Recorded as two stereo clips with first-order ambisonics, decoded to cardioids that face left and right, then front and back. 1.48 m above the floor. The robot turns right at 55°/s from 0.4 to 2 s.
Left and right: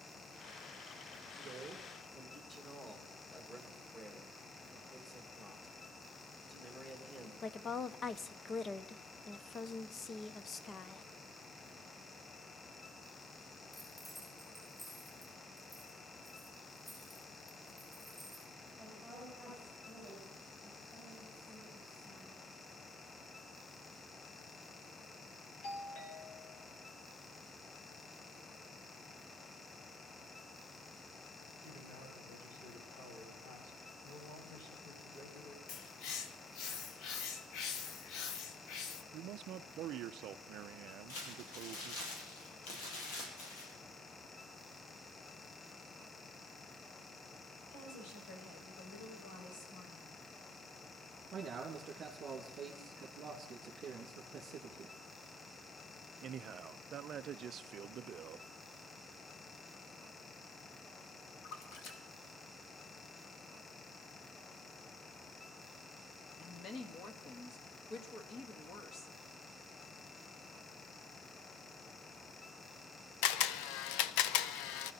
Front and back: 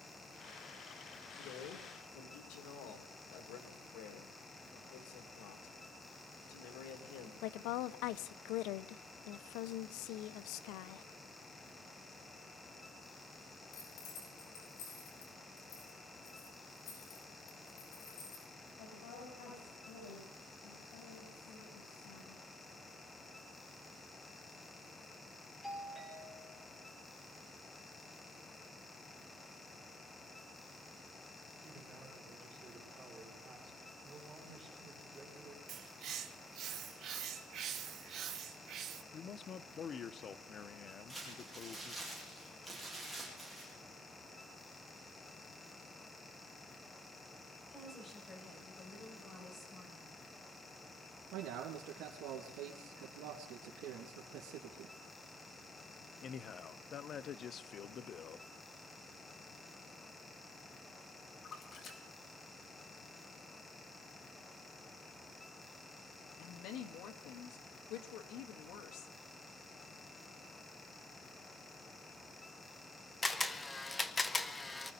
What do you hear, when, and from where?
1.4 s a man speaking: 25° right, 2.5 m; by 7.3 s 10° left, 2.5 m
7.4 s a woman speaking: 20° left, 0.6 m
13.7 s keys jangling: 5° left, 8.5 m
18.8 s a woman speaking: 15° left, 7.5 m
25.6 s a doorbell: 95° left, 3 m
31.6 s a man speaking: 115° left, 9.5 m
35.7 s a bird: 130° left, 1.1 m
39.1 s a man speaking: 55° right, 0.5 m
41.1 s crumpling: 90° left, 7.5 m
47.7 s a woman speaking: 75° left, 6 m
51.3 s a man speaking: 150° right, 2.5 m
56.2 s a man speaking: 45° right, 0.5 m
61.4 s a splash: 60° left, 2 m
66.4 s a woman speaking: 30° left, 1.7 m
73.2 s a camera shutter: 80° left, 0.7 m